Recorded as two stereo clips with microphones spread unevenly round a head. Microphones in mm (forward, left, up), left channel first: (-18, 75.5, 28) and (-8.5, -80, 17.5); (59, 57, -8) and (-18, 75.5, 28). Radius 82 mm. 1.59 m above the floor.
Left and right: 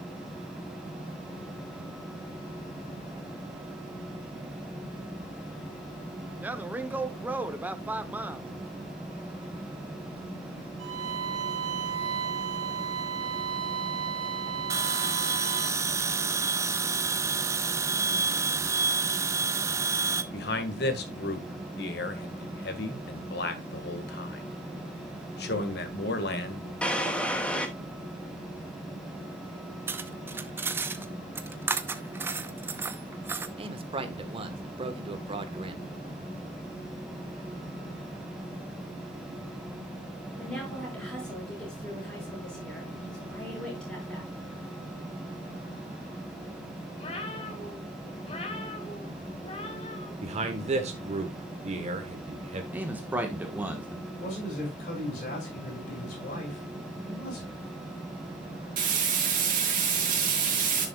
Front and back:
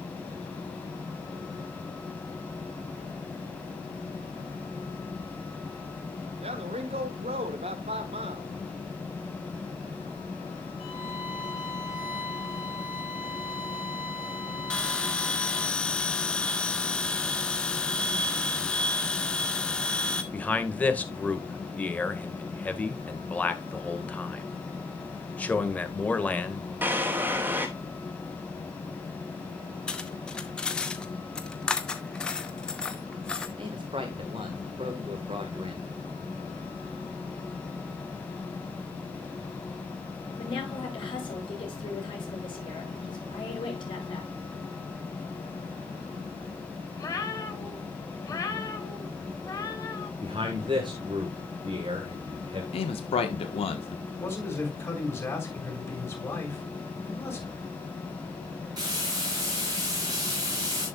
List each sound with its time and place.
6.4 s a man speaking: 165° right, 0.9 m
10.8 s a violin: 75° right, 1.6 m
14.7 s a bell: 145° right, 0.6 m
20.3 s a man speaking: 60° left, 1.7 m
26.8 s a drawer: 170° left, 1.1 m
29.9 s cutlery clinking: 155° right, 0.6 m
33.6 s a man speaking: 145° right, 1.4 m
40.4 s a woman speaking: 10° left, 6 m
47.0 s a cat meowing: 50° left, 2.0 m
50.2 s a man speaking: 140° right, 1.3 m
52.7 s a man speaking: 5° right, 1.2 m
54.1 s a man speaking: 45° left, 5.5 m
58.8 s frying: 125° right, 3 m